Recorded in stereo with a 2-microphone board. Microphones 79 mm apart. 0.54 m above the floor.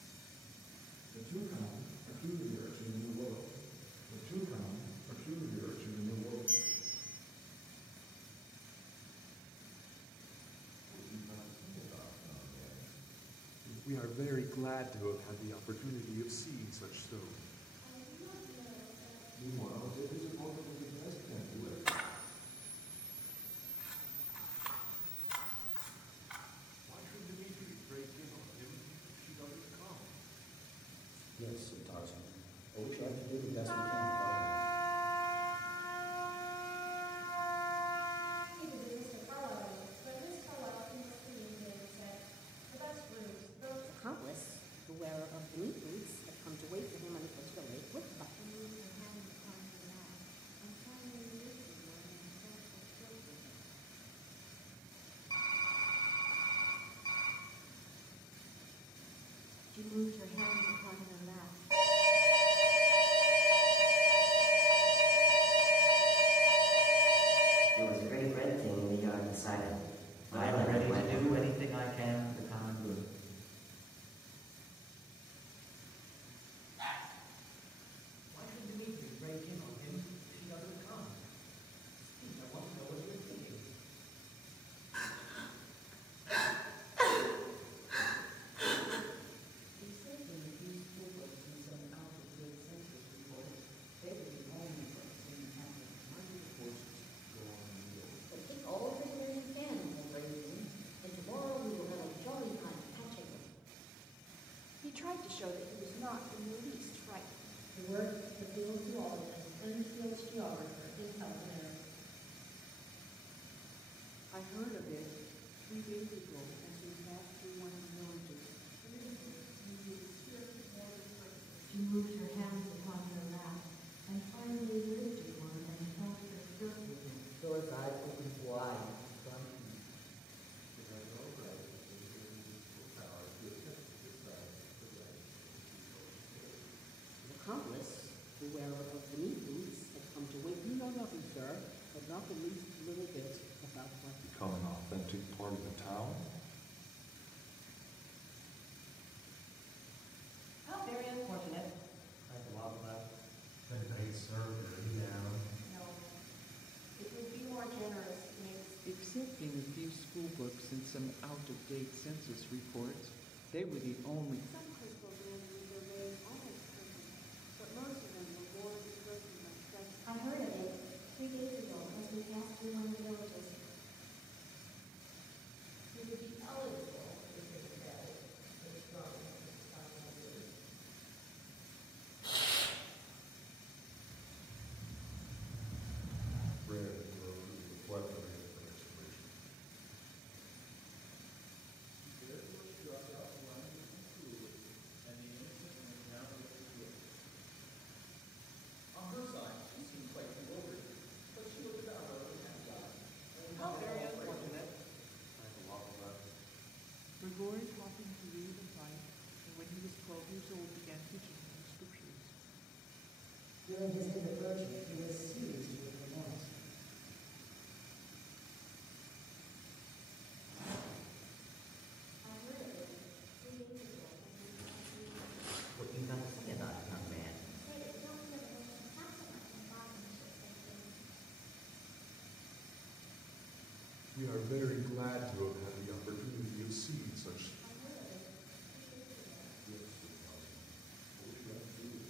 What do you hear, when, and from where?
1.1 s a man speaking: 75° right (ahead or behind), 3.5 m
4.1 s a man speaking: 10° right (ahead or behind), 1.7 m
6.5 s a bell: 20° right (ahead or behind), 0.5 m
10.9 s a man speaking: 60° right (ahead or behind), 2 m
13.8 s a man speaking: 40° left (ahead or behind), 0.7 m
17.8 s a woman speaking: 60° right (ahead or behind), 2.5 m
19.4 s a man speaking: 50° left (ahead or behind), 3 m
21.9 s a camera shutter: 10° right (ahead or behind), 1.3 m
26.9 s a man speaking: 35° right (ahead or behind), 1.5 m
31.4 s a man speaking: 70° left (ahead or behind), 1.8 m
33.7 s a trumpet: 55° left (ahead or behind), 0.9 m
38.6 s a woman speaking: 75° right (ahead or behind), 4 m
43.8 s a woman speaking: 25° right (ahead or behind), 0.7 m
48.4 s a woman speaking: 5° left (ahead or behind), 1.0 m
55.3 s typing on a keyboard: 65° left (ahead or behind), 1.5 m
59.7 s a woman speaking: 5° right (ahead or behind), 0.8 m
61.7 s an alarm: 45° right (ahead or behind), 5 m
67.8 s a man speaking: 25° left (ahead or behind), 5 m
70.3 s a man speaking: 15° right (ahead or behind), 4 m
76.8 s a dog barking: 60° right (ahead or behind), 5 m
78.3 s a man speaking: 40° left (ahead or behind), 2.5 m
84.9 s crying: 5° left (ahead or behind), 1.9 m
89.8 s a woman speaking: 20° left (ahead or behind), 4 m
96.0 s a man speaking: 30° right (ahead or behind), 1.5 m
98.3 s a woman speaking: 60° left (ahead or behind), 2 m
104.8 s a woman speaking: 15° right (ahead or behind), 1.0 m
107.7 s a woman speaking: 35° right (ahead or behind), 3 m
114.3 s a woman speaking: 25° left (ahead or behind), 0.9 m
118.8 s a woman speaking: 45° left (ahead or behind), 3.5 m
121.7 s a woman speaking: 10° left (ahead or behind), 4 m
127.4 s a man speaking: 60° left (ahead or behind), 1.9 m
130.8 s a man speaking: 75° right (ahead or behind), 4 m
137.2 s a woman speaking: 10° right (ahead or behind), 0.9 m
140.6 s a man speaking: 35° left (ahead or behind), 0.7 m
144.2 s a man speaking: 25° left (ahead or behind), 1.0 m
150.7 s a man speaking: 5° left (ahead or behind), 3.5 m
153.7 s a man speaking: 60° left (ahead or behind), 2.5 m
155.7 s a woman speaking: centre (ahead or behind), 4 m
158.8 s a woman speaking: 15° left (ahead or behind), 0.6 m
164.5 s a woman speaking: 40° left (ahead or behind), 1.0 m
170.1 s a woman speaking: 70° right (ahead or behind), 2.5 m
175.9 s a woman speaking: 10° left (ahead or behind), 5 m
182.2 s a hiss: 80° left, 2.5 m
183.9 s a rattle: 15° right (ahead or behind), 1.1 m
186.7 s a man speaking: centre (ahead or behind), 3 m
192.0 s a man speaking: 70° right (ahead or behind), 4 m
198.9 s a man speaking: 60° left (ahead or behind), 3 m
203.6 s a man speaking: 25° left (ahead or behind), 1.3 m
207.2 s a woman speaking: 10° right (ahead or behind), 0.6 m
213.7 s a man speaking: 70° right (ahead or behind), 3.5 m
220.5 s a whoosh: 25° right (ahead or behind), 2 m
222.2 s a woman speaking: 65° right (ahead or behind), 5 m
224.4 s tearing paper: 25° right (ahead or behind), 5 m
225.8 s a man speaking: 20° left (ahead or behind), 2 m
227.5 s a woman speaking: 40° left (ahead or behind), 1.9 m
234.2 s a man speaking: 60° right (ahead or behind), 1.4 m
237.6 s a woman speaking: 65° right (ahead or behind), 3 m
239.6 s a man speaking: 60° right (ahead or behind), 4.5 m